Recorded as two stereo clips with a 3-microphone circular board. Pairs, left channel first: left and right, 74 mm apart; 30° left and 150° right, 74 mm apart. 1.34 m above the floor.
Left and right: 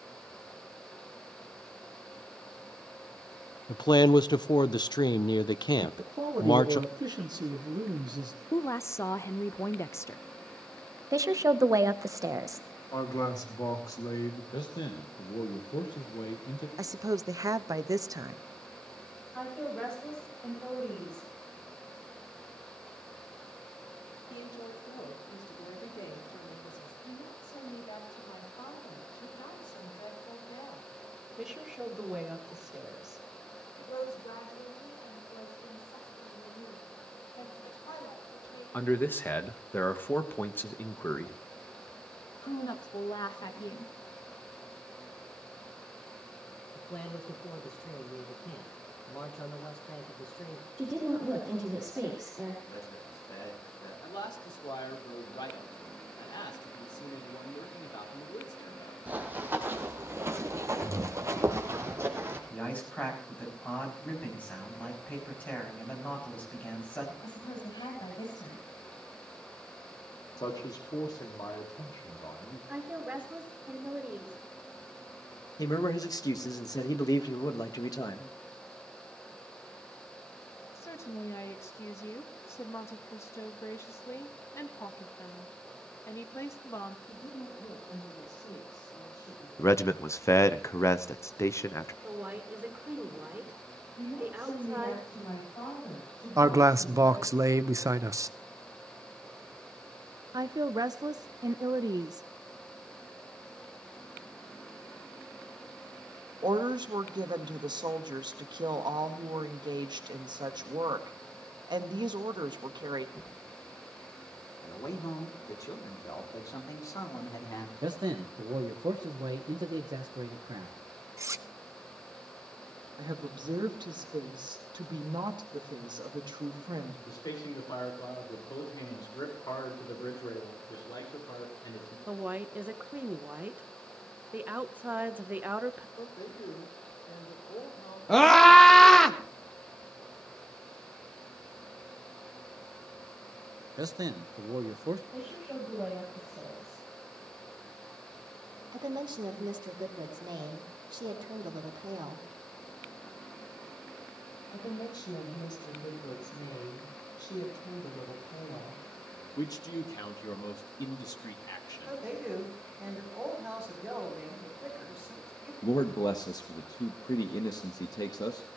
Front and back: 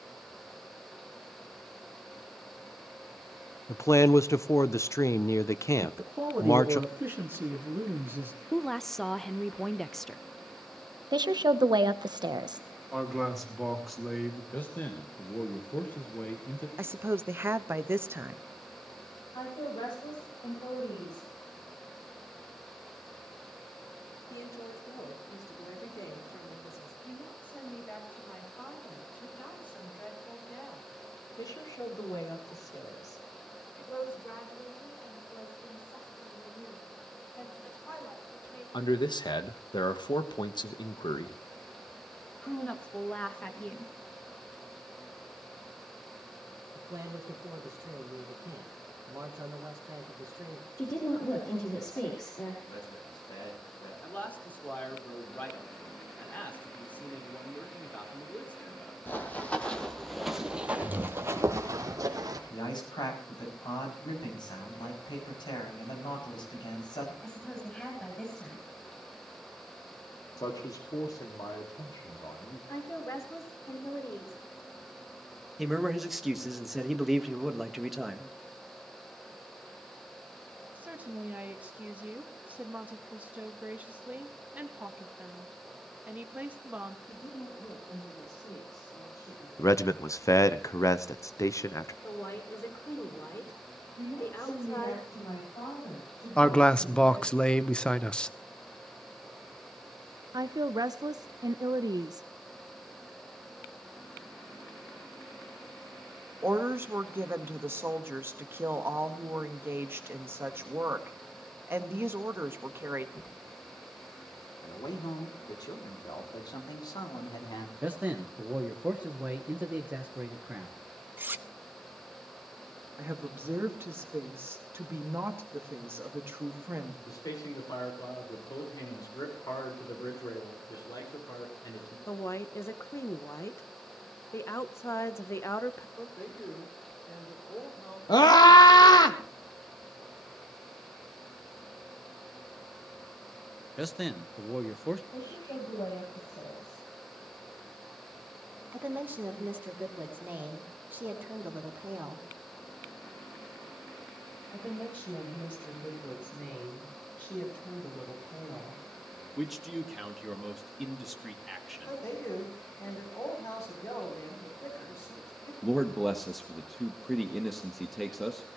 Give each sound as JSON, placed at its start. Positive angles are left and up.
{"t": 3.7, "sound": "a man speaking", "azimuth_deg": 75, "distance_m": 0.5}
{"t": 5.8, "sound": "a man speaking", "azimuth_deg": -90, "distance_m": 1.2}
{"t": 8.5, "sound": "a woman speaking", "azimuth_deg": 115, "distance_m": 0.5}
{"t": 11.1, "sound": "a woman speaking", "azimuth_deg": -135, "distance_m": 1.0}
{"t": 12.9, "sound": "a man speaking", "azimuth_deg": 120, "distance_m": 3.5}
{"t": 14.5, "sound": "a man speaking", "azimuth_deg": 95, "distance_m": 1.6}
{"t": 16.8, "sound": "a woman speaking", "azimuth_deg": -100, "distance_m": 0.6}
{"t": 19.3, "sound": "a woman speaking", "azimuth_deg": 15, "distance_m": 9.0}
{"t": 24.3, "sound": "a woman speaking", "azimuth_deg": 75, "distance_m": 3.5}
{"t": 27.0, "sound": "a woman speaking", "azimuth_deg": 95, "distance_m": 6.0}
{"t": 31.4, "sound": "a woman speaking", "azimuth_deg": -10, "distance_m": 3.5}
{"t": 33.8, "sound": "a woman speaking", "azimuth_deg": 90, "distance_m": 6.5}
{"t": 38.7, "sound": "a man speaking", "azimuth_deg": 30, "distance_m": 1.3}
{"t": 42.4, "sound": "a woman speaking", "azimuth_deg": 105, "distance_m": 2.5}
{"t": 46.8, "sound": "a man speaking", "azimuth_deg": 145, "distance_m": 1.9}
{"t": 50.8, "sound": "a woman speaking", "azimuth_deg": -10, "distance_m": 4.5}
{"t": 52.6, "sound": "a man speaking", "azimuth_deg": 45, "distance_m": 10.0}
{"t": 54.0, "sound": "a man speaking", "azimuth_deg": 95, "distance_m": 4.5}
{"t": 59.1, "sound": "running footsteps", "azimuth_deg": -30, "distance_m": 2.5}
{"t": 62.5, "sound": "a man speaking", "azimuth_deg": 20, "distance_m": 7.5}
{"t": 67.2, "sound": "a woman speaking", "azimuth_deg": 105, "distance_m": 9.5}
{"t": 70.4, "sound": "a man speaking", "azimuth_deg": 60, "distance_m": 2.5}
{"t": 72.7, "sound": "a woman speaking", "azimuth_deg": -20, "distance_m": 4.0}
{"t": 75.6, "sound": "a man speaking", "azimuth_deg": 125, "distance_m": 1.5}
{"t": 80.8, "sound": "a woman speaking", "azimuth_deg": 140, "distance_m": 1.9}
{"t": 87.1, "sound": "a woman speaking", "azimuth_deg": 60, "distance_m": 4.0}
{"t": 89.6, "sound": "a man speaking", "azimuth_deg": 55, "distance_m": 0.6}
{"t": 92.0, "sound": "a woman speaking", "azimuth_deg": -25, "distance_m": 4.0}
{"t": 94.0, "sound": "a woman speaking", "azimuth_deg": 50, "distance_m": 7.0}
{"t": 96.4, "sound": "a man speaking", "azimuth_deg": -50, "distance_m": 0.7}
{"t": 100.3, "sound": "a woman speaking", "azimuth_deg": -120, "distance_m": 0.7}
{"t": 106.4, "sound": "a woman speaking", "azimuth_deg": -90, "distance_m": 1.6}
{"t": 113.2, "sound": "a whoosh", "azimuth_deg": -160, "distance_m": 1.8}
{"t": 114.6, "sound": "a man speaking", "azimuth_deg": 50, "distance_m": 3.0}
{"t": 117.8, "sound": "a man speaking", "azimuth_deg": -80, "distance_m": 1.2}
{"t": 121.2, "sound": "cutlery clinking", "azimuth_deg": -105, "distance_m": 0.6}
{"t": 123.0, "sound": "a woman speaking", "azimuth_deg": -90, "distance_m": 2.0}
{"t": 127.1, "sound": "a man speaking", "azimuth_deg": 65, "distance_m": 5.0}
{"t": 132.1, "sound": "a woman speaking", "azimuth_deg": -25, "distance_m": 0.9}
{"t": 136.0, "sound": "a man speaking", "azimuth_deg": 95, "distance_m": 5.5}
{"t": 138.1, "sound": "a scream", "azimuth_deg": 5, "distance_m": 1.7}
{"t": 143.8, "sound": "a man speaking", "azimuth_deg": -60, "distance_m": 0.7}
{"t": 145.1, "sound": "a woman speaking", "azimuth_deg": 0, "distance_m": 9.0}
{"t": 148.7, "sound": "a woman speaking", "azimuth_deg": -85, "distance_m": 2.5}
{"t": 154.5, "sound": "a woman speaking", "azimuth_deg": 95, "distance_m": 8.0}
{"t": 159.4, "sound": "a man speaking", "azimuth_deg": 120, "distance_m": 1.8}
{"t": 161.8, "sound": "a man speaking", "azimuth_deg": -10, "distance_m": 7.5}
{"t": 165.6, "sound": "a man speaking", "azimuth_deg": 120, "distance_m": 1.2}